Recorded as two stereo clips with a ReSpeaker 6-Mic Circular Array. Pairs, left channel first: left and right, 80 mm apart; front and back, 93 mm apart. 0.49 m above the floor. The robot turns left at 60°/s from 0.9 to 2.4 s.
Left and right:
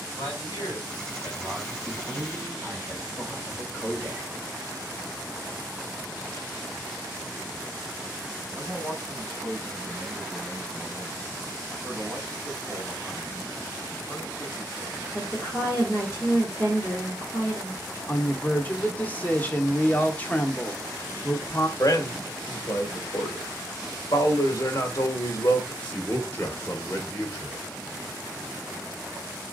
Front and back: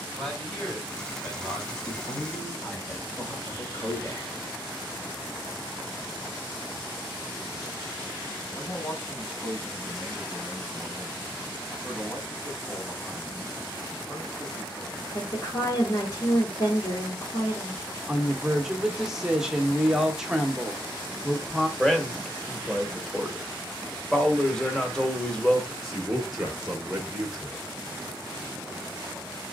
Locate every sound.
0.1 s a man speaking: 80° left, 3 m; by 1.8 s 25° left, 3 m
1.9 s a man speaking: 10° right, 2 m; by 4.3 s 45° right, 2 m
8.5 s a man speaking: 35° right, 2.5 m
15.1 s a woman speaking: 20° left, 1.4 m
18.1 s a woman speaking: 105° left, 0.7 m
21.8 s a man speaking: 80° left, 0.9 m
25.8 s a man speaking: 115° left, 0.9 m